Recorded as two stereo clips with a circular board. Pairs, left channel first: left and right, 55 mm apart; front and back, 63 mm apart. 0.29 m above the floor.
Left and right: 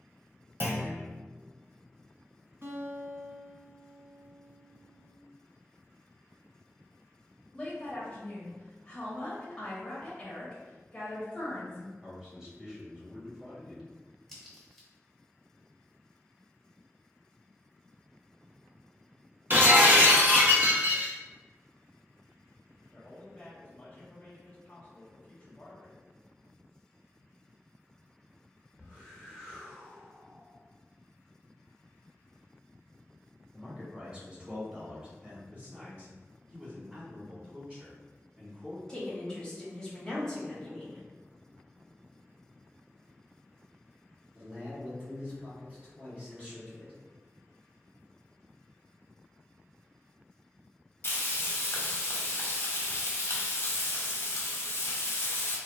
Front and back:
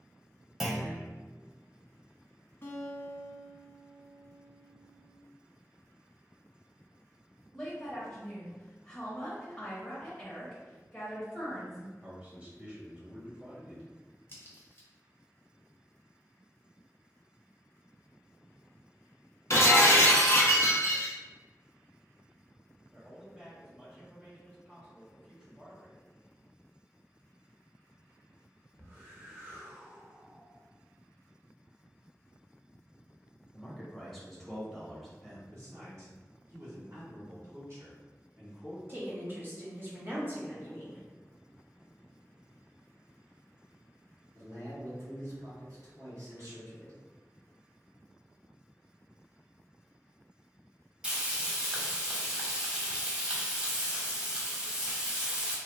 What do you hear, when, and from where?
0.6 s a clunk: 95° right, 0.8 m
2.6 s a guitar: 45° right, 0.9 m
7.5 s a woman speaking: 50° left, 0.9 m
12.0 s a man speaking: 145° right, 1.2 m
14.3 s a crack: 5° left, 1.0 m
19.5 s breaking glass: 40° right, 0.7 m
22.9 s a man speaking: 120° left, 1.2 m
28.7 s a whoosh: 150° right, 1.2 m
33.5 s a man speaking: 80° right, 0.9 m
35.5 s a man speaking: 150° right, 2.0 m
38.9 s a woman speaking: 160° left, 1.2 m
44.3 s a man speaking: 150° right, 2.0 m
51.0 s frying: 110° left, 0.9 m